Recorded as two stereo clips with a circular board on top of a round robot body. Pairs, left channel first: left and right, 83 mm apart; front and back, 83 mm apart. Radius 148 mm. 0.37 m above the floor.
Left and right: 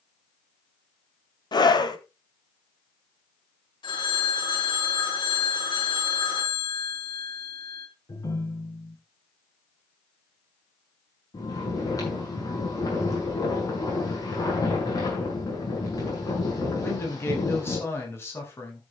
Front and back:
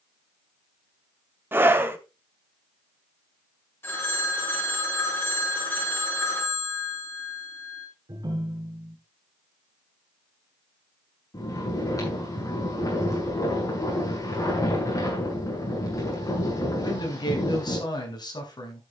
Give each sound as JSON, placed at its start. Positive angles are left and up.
{"t": 1.5, "sound": "a scream", "azimuth_deg": 115, "distance_m": 2.5}
{"t": 3.8, "sound": "a phone ringing", "azimuth_deg": 65, "distance_m": 5.0}
{"t": 8.1, "sound": "a ringtone", "azimuth_deg": 135, "distance_m": 3.5}
{"t": 11.3, "sound": "snoring", "azimuth_deg": 45, "distance_m": 7.0}
{"t": 16.8, "sound": "a man speaking", "azimuth_deg": 30, "distance_m": 5.0}